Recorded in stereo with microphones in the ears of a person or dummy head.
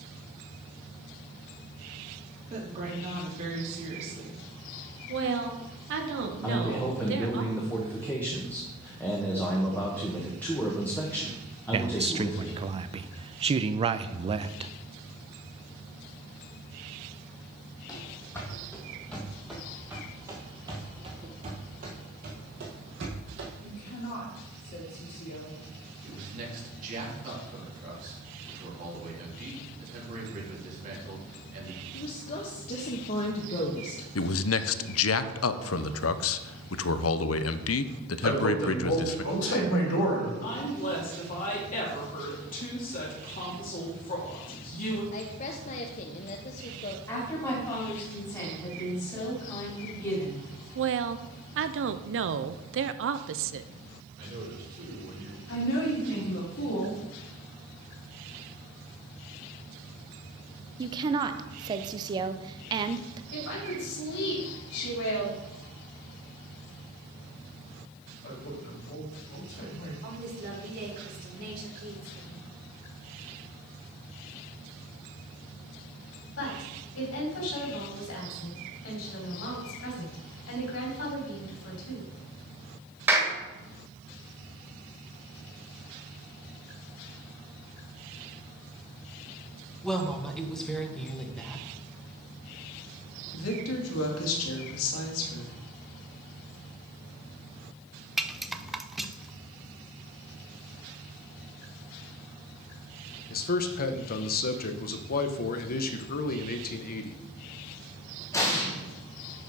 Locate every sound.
2.5 s a woman speaking: 40° right (ahead or behind), 3.5 m
5.1 s a woman speaking: 70° right (ahead or behind), 1.1 m
6.4 s a man speaking: 10° left (ahead or behind), 1.4 m
11.7 s a man speaking: 25° right (ahead or behind), 0.5 m
17.9 s running footsteps: 20° left (ahead or behind), 2.5 m; by 23.5 s 55° right (ahead or behind), 2.5 m
23.6 s a woman speaking: 55° left (ahead or behind), 3.5 m
26.0 s a man speaking: 50° right (ahead or behind), 3 m
31.9 s a woman speaking: 40° left (ahead or behind), 1.2 m
34.1 s a man speaking: 75° left (ahead or behind), 0.7 m
38.2 s a man speaking: 75° left (ahead or behind), 4 m
40.4 s a woman speaking: 45° left (ahead or behind), 3 m
45.1 s a woman speaking: 40° left (ahead or behind), 0.8 m
47.1 s a woman speaking: 25° left (ahead or behind), 3 m
50.8 s a woman speaking: 70° right (ahead or behind), 0.5 m
54.2 s a man speaking: 60° right (ahead or behind), 5 m
55.5 s a woman speaking: 75° left (ahead or behind), 2.5 m
60.8 s a woman speaking: 25° right (ahead or behind), 0.6 m
63.3 s a woman speaking: 65° left (ahead or behind), 3 m
68.2 s a man speaking: 65° left (ahead or behind), 5 m
70.0 s a woman speaking: 55° right (ahead or behind), 4 m
76.4 s a woman speaking: 85° left, 3.5 m
83.1 s a clap: 10° right (ahead or behind), 2 m
89.8 s a woman speaking: centre (ahead or behind), 1.4 m
93.3 s a woman speaking: 85° left, 2.5 m
98.2 s a rattle: centre (ahead or behind), 0.5 m
103.3 s a man speaking: 50° left (ahead or behind), 0.8 m
108.3 s an explosion: 15° left (ahead or behind), 1.7 m